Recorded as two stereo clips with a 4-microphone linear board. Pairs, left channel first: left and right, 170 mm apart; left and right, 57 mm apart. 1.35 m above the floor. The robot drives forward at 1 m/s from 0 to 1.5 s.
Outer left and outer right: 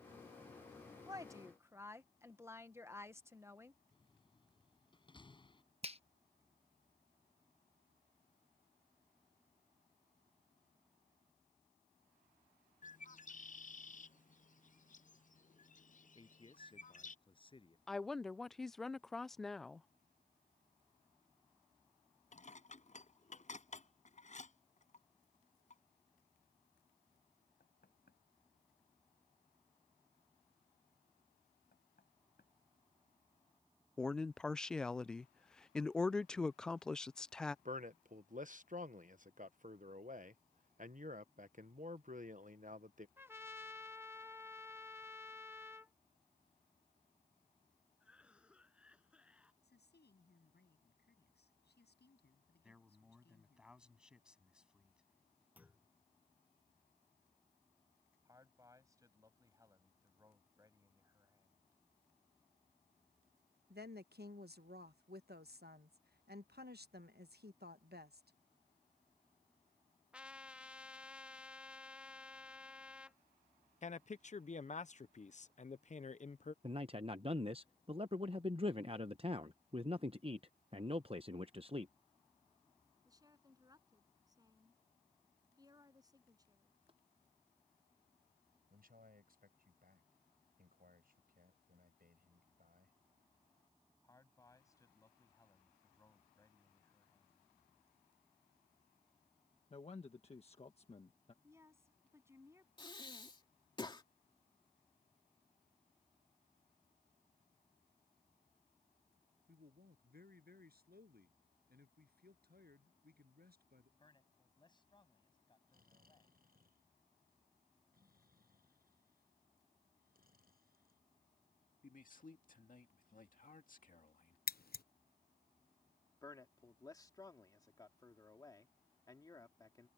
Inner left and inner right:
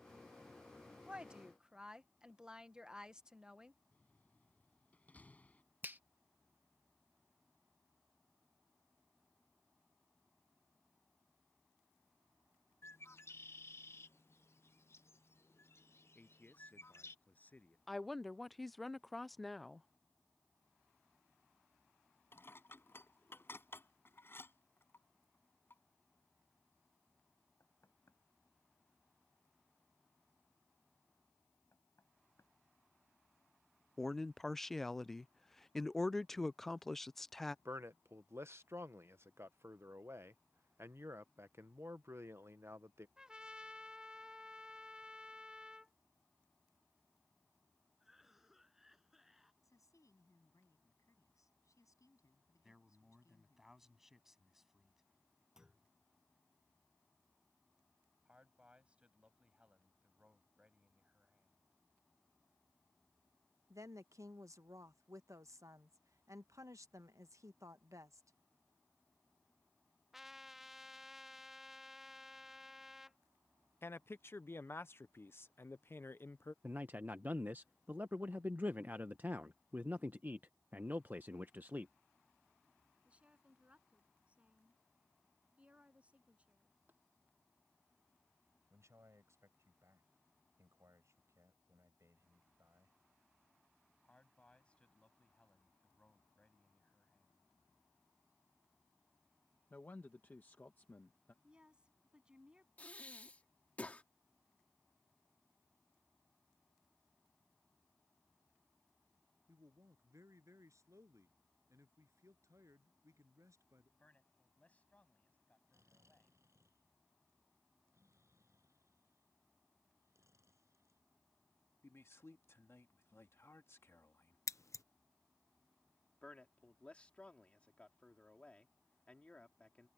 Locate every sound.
1.1 s a woman speaking: 20° right (ahead or behind); by 3.8 s 15° right (ahead or behind)
3.9 s a door slam: 30° left (ahead or behind)
5.8 s a finger snap: 35° right (ahead or behind)
12.8 s a bird: 50° left (ahead or behind)
16.1 s a man speaking: 30° left (ahead or behind)
17.9 s a woman speaking: centre (ahead or behind)
22.3 s dishes clattering: 45° left (ahead or behind)
27.6 s knocking: 65° left (ahead or behind)
34.0 s a man speaking: 5° left (ahead or behind)
37.6 s a man speaking: 50° right (ahead or behind)
43.2 s a trumpet: 15° right (ahead or behind)
48.0 s a cough: 5° right (ahead or behind)
49.6 s a woman speaking: 80° left
52.6 s a man speaking: 5° right (ahead or behind)
55.6 s a clunk: 10° right (ahead or behind)
58.2 s a man speaking: 20° right (ahead or behind)
63.7 s a woman speaking: 70° right (ahead or behind)
70.1 s a trumpet: 5° right (ahead or behind)
73.8 s a man speaking: 45° left (ahead or behind)
76.6 s a man speaking: 35° right (ahead or behind)
83.0 s a woman speaking: 20° right (ahead or behind)
86.9 s tapping: 35° right (ahead or behind)
88.7 s a man speaking: 60° right (ahead or behind)
94.0 s a man speaking: 20° left (ahead or behind)
99.7 s a man speaking: 35° left (ahead or behind)
101.4 s a woman speaking: 15° right (ahead or behind)
102.8 s breathing: 25° left (ahead or behind)
109.5 s a man speaking: 65° right (ahead or behind)
114.0 s a man speaking: 25° left (ahead or behind)
115.7 s snoring: 60° right (ahead or behind)
121.8 s a man speaking: 55° left (ahead or behind)
124.5 s scissors: 65° left (ahead or behind)
126.2 s a man speaking: 20° left (ahead or behind)